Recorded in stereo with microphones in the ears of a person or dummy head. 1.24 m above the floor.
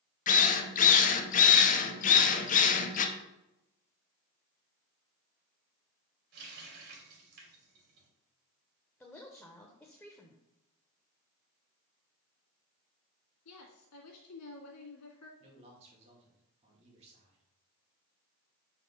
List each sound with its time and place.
0.3 s a drill: 35° left (ahead or behind), 0.7 m
6.3 s a running tap: 65° right (ahead or behind), 2.5 m
9.0 s a woman speaking: 5° left (ahead or behind), 0.7 m
13.4 s a woman speaking: 85° left, 1.7 m
15.4 s a man speaking: 40° right (ahead or behind), 2 m